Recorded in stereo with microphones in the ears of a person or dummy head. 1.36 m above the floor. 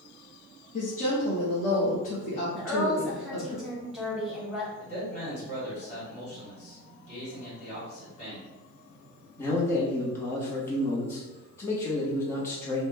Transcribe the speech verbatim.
His gentleman alone took the The Earls of opportunity of Huntingdon, Derby, and Rut. The dead man's brother sat motionless, gazing at the opposite bank. Now and then he would pause for a few moments to make sure that he was not straying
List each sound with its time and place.
0.7 s a woman speaking: 35° left (ahead or behind), 0.8 m
2.6 s a woman speaking: 5° right (ahead or behind), 1.0 m
4.8 s a man speaking: 40° left (ahead or behind), 1.8 m
9.4 s a man speaking: 15° left (ahead or behind), 0.6 m